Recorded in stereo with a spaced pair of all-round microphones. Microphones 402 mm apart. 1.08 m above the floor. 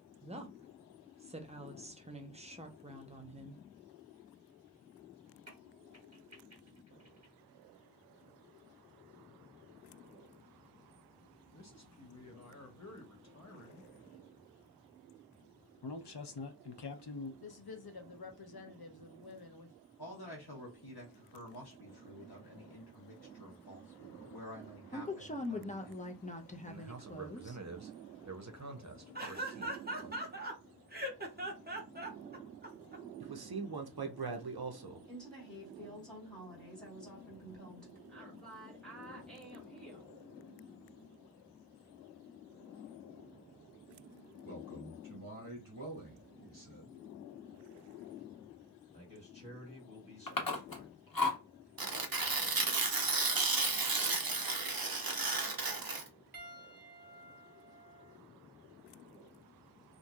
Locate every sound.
0.2 s a woman speaking: 15° right (ahead or behind), 0.6 m
5.5 s a crack: 35° right (ahead or behind), 1.3 m
11.5 s a man speaking: 40° left (ahead or behind), 1.0 m
15.8 s a man speaking: 75° left (ahead or behind), 0.6 m
17.4 s a woman speaking: 65° left (ahead or behind), 0.6 m
20.0 s a man speaking: 65° left (ahead or behind), 0.9 m
24.9 s a woman speaking: 20° left (ahead or behind), 0.5 m
26.6 s a man speaking: 45° right (ahead or behind), 0.6 m
29.1 s laughter: 25° right (ahead or behind), 0.9 m
33.2 s a man speaking: 65° right (ahead or behind), 0.6 m
35.1 s a woman speaking: centre (ahead or behind), 2 m
38.1 s a woman speaking: centre (ahead or behind), 1.6 m
44.5 s a man speaking: 50° right (ahead or behind), 1.4 m
48.9 s a man speaking: 15° left (ahead or behind), 1.7 m
50.3 s chewing: 60° left (ahead or behind), 0.7 m
51.8 s tearing paper: 60° right (ahead or behind), 0.6 m
56.3 s a piano: 55° right (ahead or behind), 0.6 m